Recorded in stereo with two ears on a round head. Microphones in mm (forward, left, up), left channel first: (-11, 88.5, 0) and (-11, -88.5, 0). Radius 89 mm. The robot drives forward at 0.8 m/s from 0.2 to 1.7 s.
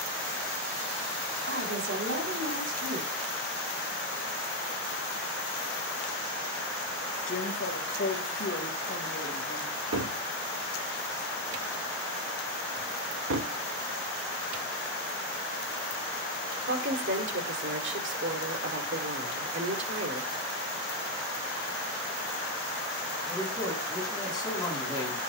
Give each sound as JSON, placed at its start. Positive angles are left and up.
{"t": 1.5, "sound": "a woman speaking", "side_deg": -65, "distance_m": 2.5}
{"t": 7.3, "sound": "a woman speaking", "side_deg": 65, "distance_m": 2.5}
{"t": 9.9, "sound": "a cupboard door", "side_deg": -80, "distance_m": 0.7}
{"t": 16.7, "sound": "a woman speaking", "side_deg": -65, "distance_m": 2.0}
{"t": 23.2, "sound": "a man speaking", "side_deg": 20, "distance_m": 7.0}